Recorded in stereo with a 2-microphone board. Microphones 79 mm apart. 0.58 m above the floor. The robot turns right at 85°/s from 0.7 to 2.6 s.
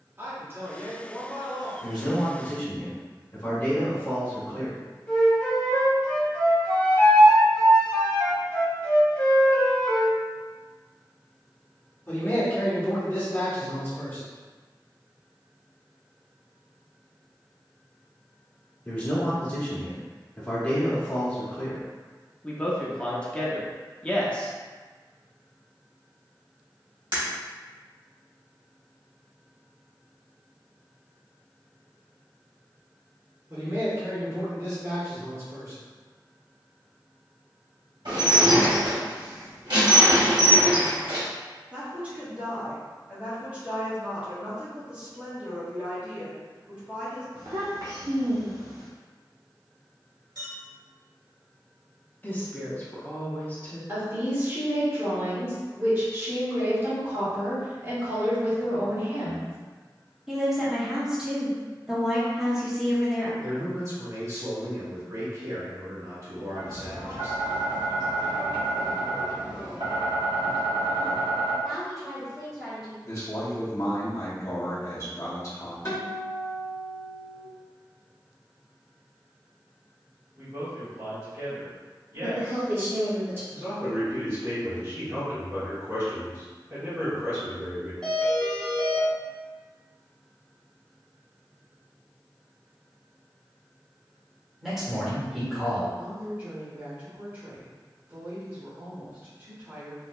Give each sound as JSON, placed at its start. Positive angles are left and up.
{"t": 0.2, "sound": "a man speaking", "side_deg": -30, "distance_m": 1.1}
{"t": 1.8, "sound": "a man speaking", "azimuth_deg": 75, "distance_m": 1.3}
{"t": 5.1, "sound": "a flute", "side_deg": 20, "distance_m": 0.7}
{"t": 12.1, "sound": "a man speaking", "side_deg": 25, "distance_m": 1.8}
{"t": 18.9, "sound": "a man speaking", "side_deg": 20, "distance_m": 0.9}
{"t": 22.4, "sound": "a man speaking", "side_deg": 15, "distance_m": 0.7}
{"t": 27.1, "sound": "breaking glass", "side_deg": -75, "distance_m": 1.7}
{"t": 33.5, "sound": "a man speaking", "side_deg": -45, "distance_m": 1.6}
{"t": 38.0, "sound": "dishes clattering", "side_deg": -80, "distance_m": 1.8}
{"t": 41.7, "sound": "a woman speaking", "side_deg": -15, "distance_m": 1.1}
{"t": 47.4, "sound": "a child speaking", "side_deg": -55, "distance_m": 0.5}
{"t": 50.4, "sound": "a clink", "side_deg": -60, "distance_m": 1.5}
{"t": 52.2, "sound": "a woman speaking", "side_deg": 20, "distance_m": 0.8}
{"t": 53.9, "sound": "a woman speaking", "side_deg": -35, "distance_m": 1.8}
{"t": 60.3, "sound": "a woman speaking", "side_deg": -5, "distance_m": 1.0}
{"t": 63.4, "sound": "a man speaking", "side_deg": -50, "distance_m": 2.0}
{"t": 66.5, "sound": "tapping", "side_deg": -80, "distance_m": 1.4}
{"t": 71.6, "sound": "a woman speaking", "side_deg": -5, "distance_m": 1.5}
{"t": 73.0, "sound": "a man speaking", "side_deg": 40, "distance_m": 0.8}
{"t": 75.8, "sound": "a guitar", "side_deg": 35, "distance_m": 1.5}
{"t": 80.4, "sound": "a man speaking", "side_deg": -45, "distance_m": 1.7}
{"t": 82.2, "sound": "a woman speaking", "side_deg": -30, "distance_m": 1.1}
{"t": 83.5, "sound": "a man speaking", "side_deg": -40, "distance_m": 1.7}
{"t": 88.0, "sound": "a doorbell", "side_deg": 15, "distance_m": 1.3}
{"t": 94.6, "sound": "a man speaking", "side_deg": -5, "distance_m": 1.4}
{"t": 96.0, "sound": "a woman speaking", "side_deg": -30, "distance_m": 1.1}